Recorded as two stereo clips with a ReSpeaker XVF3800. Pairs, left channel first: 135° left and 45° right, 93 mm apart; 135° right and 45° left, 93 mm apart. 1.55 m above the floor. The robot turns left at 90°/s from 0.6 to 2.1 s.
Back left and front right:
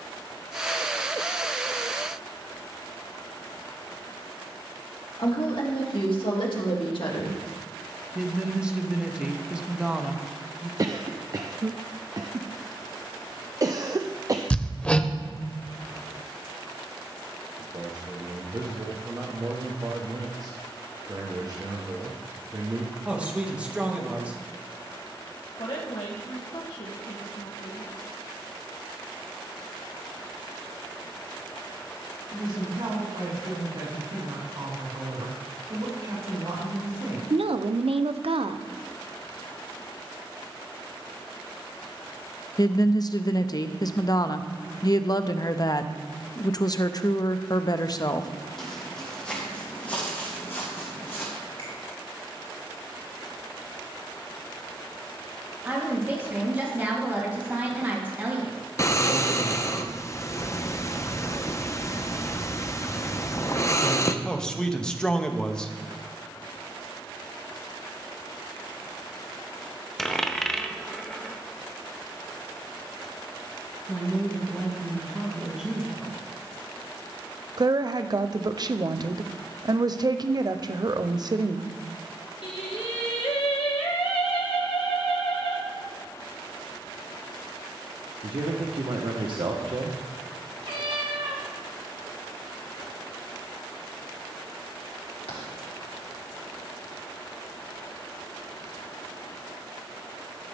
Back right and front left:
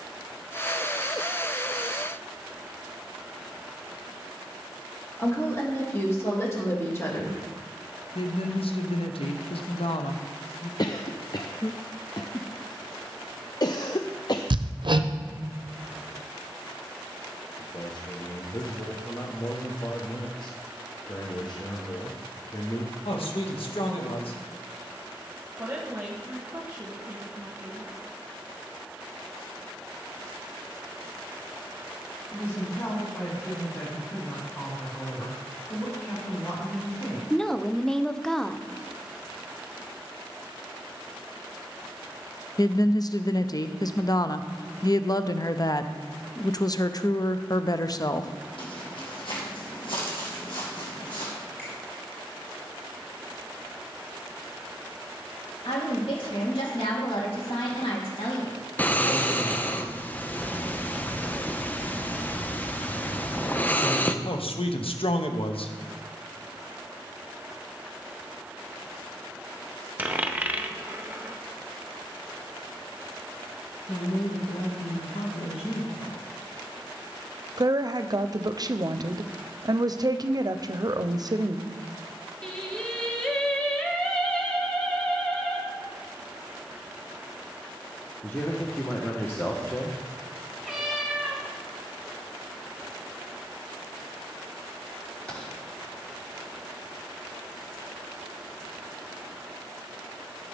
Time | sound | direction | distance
5.2 | a woman speaking | 160° left | 2.5 m
8.2 | a woman speaking | 125° right | 1.0 m
10.8 | a cough | 95° right | 0.5 m
14.5 | hammering | 60° left | 0.6 m
17.6 | a man speaking | 95° right | 1.1 m
23.1 | a man speaking | 120° right | 2.0 m
25.6 | a woman speaking | 110° left | 1.4 m
32.3 | a woman speaking | 75° right | 4 m
37.3 | a woman speaking | 50° right | 0.6 m
42.6 | a woman speaking | straight behind | 0.6 m
48.6 | footsteps | 140° right | 3.5 m
51.6 | a finger snap | 70° right | 4.5 m
55.6 | a woman speaking | 115° right | 3 m
58.8 | snoring | 165° left | 0.6 m
64.2 | a man speaking | 145° right | 1.0 m
70.0 | a dropped coin | 60° left | 0.8 m
73.9 | a woman speaking | 125° right | 2 m
77.6 | a woman speaking | straight ahead | 0.6 m
82.4 | singing | 145° left | 1.8 m
88.2 | a man speaking | 70° right | 1.0 m
90.6 | a cat meowing | 50° right | 2.5 m
95.3 | writing | 145° left | 3.5 m